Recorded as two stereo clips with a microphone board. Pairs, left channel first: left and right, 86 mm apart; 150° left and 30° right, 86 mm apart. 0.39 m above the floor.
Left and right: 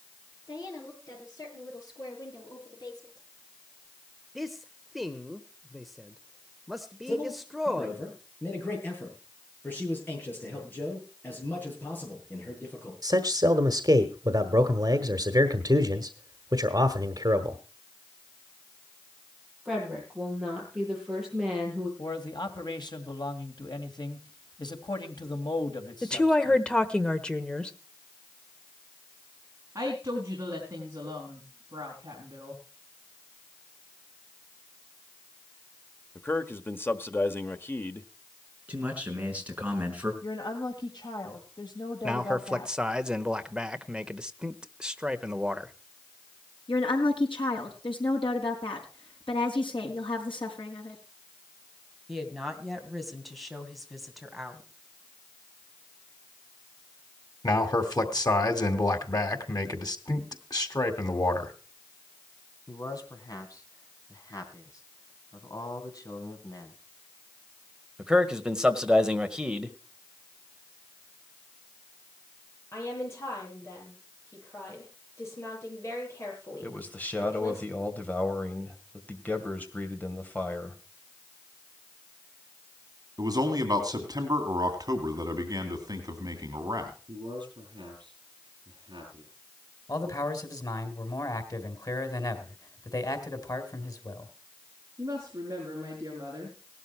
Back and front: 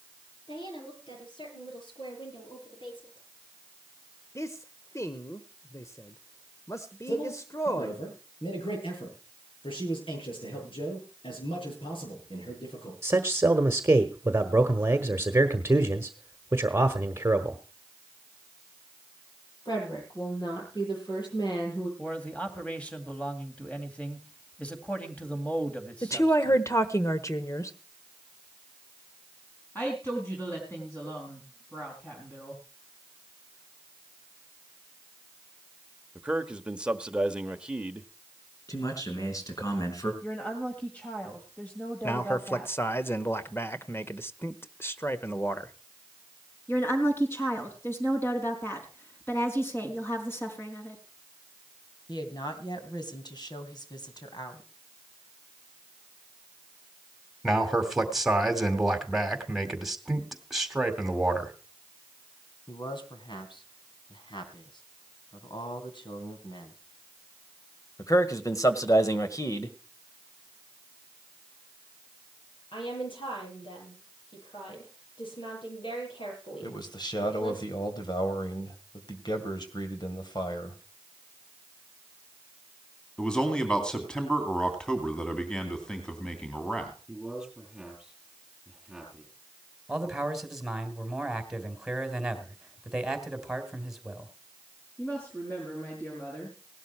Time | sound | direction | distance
0.5 | a woman speaking | 135° left | 8.5 m
4.3 | a man speaking | straight behind | 1.0 m
7.1 | a man speaking | 155° left | 9.5 m
13.0 | a man speaking | 80° right | 1.2 m
19.6 | a woman speaking | 175° right | 9 m
22.0 | a man speaking | 75° left | 2.5 m
26.0 | a woman speaking | 160° left | 1.3 m
29.8 | a woman speaking | 145° right | 4.5 m
36.1 | a man speaking | 45° left | 1.0 m
38.7 | a man speaking | 165° right | 4 m
40.2 | a woman speaking | 80° left | 2 m
42.0 | a man speaking | 165° right | 0.9 m
46.7 | a woman speaking | 90° left | 4.5 m
52.1 | a woman speaking | straight behind | 2.5 m
57.4 | a man speaking | 55° left | 2 m
62.7 | a man speaking | 130° left | 3 m
68.0 | a man speaking | 170° right | 1.5 m
72.7 | a woman speaking | 145° left | 10 m
76.6 | a man speaking | 155° left | 2.5 m
83.2 | a man speaking | 130° right | 2.5 m
87.1 | a man speaking | 120° right | 7 m
89.9 | a man speaking | 55° left | 3 m
95.0 | a woman speaking | 145° right | 6 m